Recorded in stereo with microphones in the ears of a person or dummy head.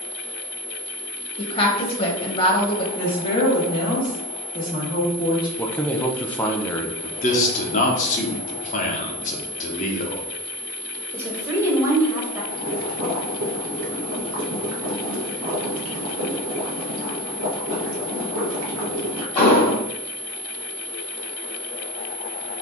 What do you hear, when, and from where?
1.4 s a woman speaking: 20° left (ahead or behind), 1.0 m
3.0 s a woman speaking: 25° left (ahead or behind), 1.5 m
5.6 s a man speaking: 10° left (ahead or behind), 0.6 m
7.0 s a man speaking: 40° left (ahead or behind), 1.0 m
11.1 s a woman speaking: 10° right (ahead or behind), 1.2 m
12.5 s boiling: 75° right (ahead or behind), 1.3 m
19.4 s an explosion: 35° left (ahead or behind), 2 m